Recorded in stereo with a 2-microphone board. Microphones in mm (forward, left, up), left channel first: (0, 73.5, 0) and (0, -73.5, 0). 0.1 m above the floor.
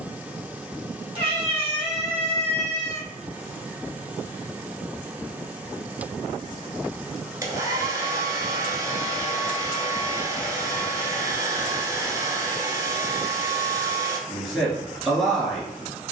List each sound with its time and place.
1.1 s a cat meowing: 40° right (ahead or behind), 1.6 m; by 5.3 s 5° left (ahead or behind), 1.3 m
7.4 s a hair dryer: 25° right (ahead or behind), 0.5 m
14.3 s a man speaking: centre (ahead or behind), 1.1 m